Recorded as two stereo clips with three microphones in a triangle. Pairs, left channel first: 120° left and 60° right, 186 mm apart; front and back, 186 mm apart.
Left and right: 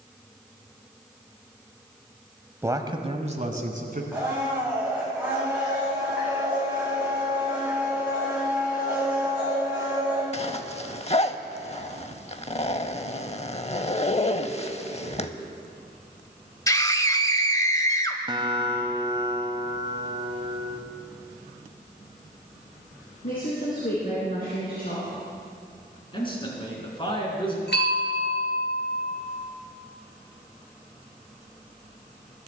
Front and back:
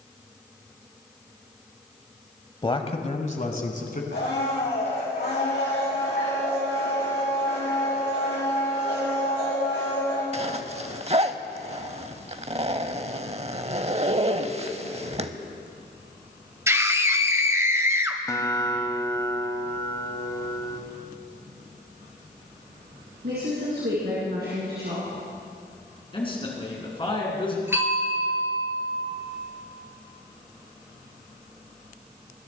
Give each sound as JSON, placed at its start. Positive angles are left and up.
{"t": 2.6, "sound": "a man speaking", "azimuth_deg": -5, "distance_m": 0.9}
{"t": 4.1, "sound": "a blender", "azimuth_deg": 20, "distance_m": 5.0}
{"t": 10.3, "sound": "a zipper", "azimuth_deg": 150, "distance_m": 0.6}
{"t": 16.7, "sound": "a scream", "azimuth_deg": 140, "distance_m": 0.9}
{"t": 18.3, "sound": "a guitar", "azimuth_deg": -45, "distance_m": 1.1}
{"t": 23.2, "sound": "a woman speaking", "azimuth_deg": 155, "distance_m": 3.0}
{"t": 26.1, "sound": "a man speaking", "azimuth_deg": 60, "distance_m": 3.5}
{"t": 27.7, "sound": "a bell", "azimuth_deg": 105, "distance_m": 3.0}